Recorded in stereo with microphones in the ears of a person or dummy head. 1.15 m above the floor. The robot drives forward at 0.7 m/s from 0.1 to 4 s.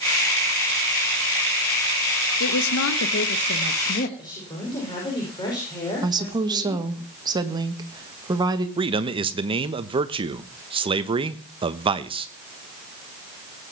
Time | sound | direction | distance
2.4 | a woman speaking | 80° left | 1.0 m
4.2 | a woman speaking | 20° left (ahead or behind) | 5 m
6.0 | a woman speaking | 20° right (ahead or behind) | 1.7 m
8.8 | a man speaking | 25° right (ahead or behind) | 1.2 m